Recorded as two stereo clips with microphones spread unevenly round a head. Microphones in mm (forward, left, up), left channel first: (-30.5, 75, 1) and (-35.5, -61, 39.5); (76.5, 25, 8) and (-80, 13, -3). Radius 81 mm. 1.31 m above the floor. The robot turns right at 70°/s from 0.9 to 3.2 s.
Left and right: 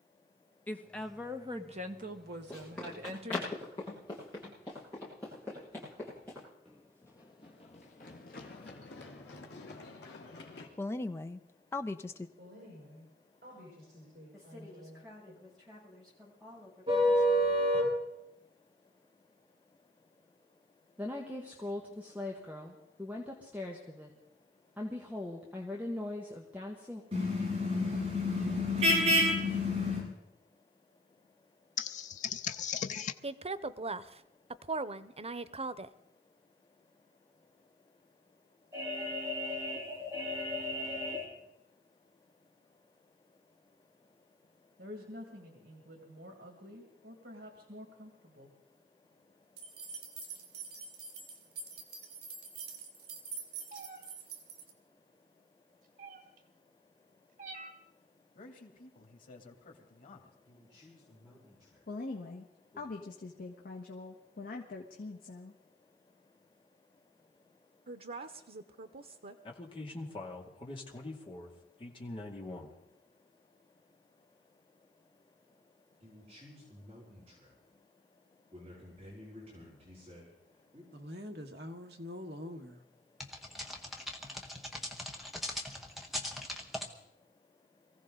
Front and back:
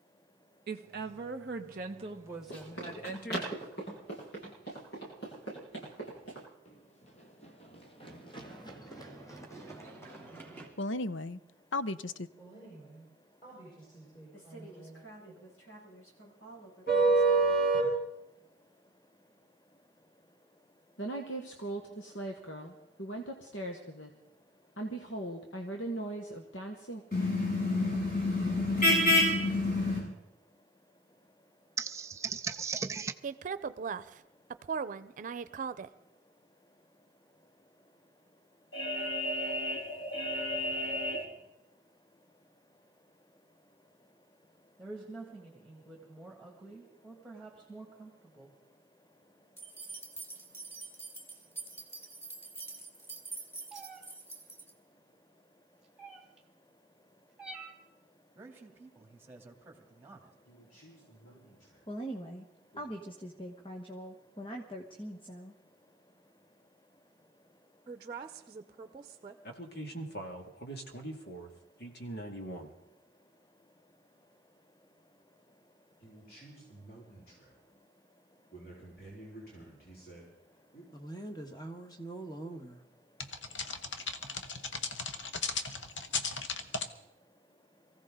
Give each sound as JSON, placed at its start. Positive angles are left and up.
{"t": 0.7, "sound": "a woman speaking", "azimuth_deg": 165, "distance_m": 1.7}
{"t": 2.5, "sound": "running footsteps", "azimuth_deg": -20, "distance_m": 10.0}
{"t": 6.7, "sound": "running footsteps", "azimuth_deg": -15, "distance_m": 1.8}
{"t": 10.8, "sound": "a woman speaking", "azimuth_deg": 15, "distance_m": 0.5}
{"t": 12.4, "sound": "a woman speaking", "azimuth_deg": -60, "distance_m": 6.5}
{"t": 14.3, "sound": "a woman speaking", "azimuth_deg": 0, "distance_m": 6.5}
{"t": 16.9, "sound": "a car horn", "azimuth_deg": -30, "distance_m": 4.5}
{"t": 21.0, "sound": "a woman speaking", "azimuth_deg": -5, "distance_m": 1.3}
{"t": 27.1, "sound": "a car horn", "azimuth_deg": -35, "distance_m": 6.5}
{"t": 31.8, "sound": "typing on a keyboard", "azimuth_deg": 115, "distance_m": 0.7}
{"t": 33.2, "sound": "a woman speaking", "azimuth_deg": -145, "distance_m": 0.7}
{"t": 38.7, "sound": "an alarm", "azimuth_deg": -15, "distance_m": 3.0}
{"t": 44.8, "sound": "a woman speaking", "azimuth_deg": -80, "distance_m": 2.0}
{"t": 49.6, "sound": "keys jangling", "azimuth_deg": -70, "distance_m": 2.0}
{"t": 53.7, "sound": "a cat meowing", "azimuth_deg": -90, "distance_m": 1.7}
{"t": 58.4, "sound": "a man speaking", "azimuth_deg": 110, "distance_m": 2.5}
{"t": 60.5, "sound": "a man speaking", "azimuth_deg": 5, "distance_m": 4.0}
{"t": 61.9, "sound": "a woman speaking", "azimuth_deg": 65, "distance_m": 1.3}
{"t": 67.9, "sound": "a woman speaking", "azimuth_deg": -110, "distance_m": 0.8}
{"t": 69.5, "sound": "a man speaking", "azimuth_deg": 25, "distance_m": 2.5}
{"t": 76.0, "sound": "a man speaking", "azimuth_deg": -35, "distance_m": 4.5}
{"t": 80.9, "sound": "a woman speaking", "azimuth_deg": -65, "distance_m": 1.3}
{"t": 83.2, "sound": "typing on a keyboard", "azimuth_deg": -5, "distance_m": 1.0}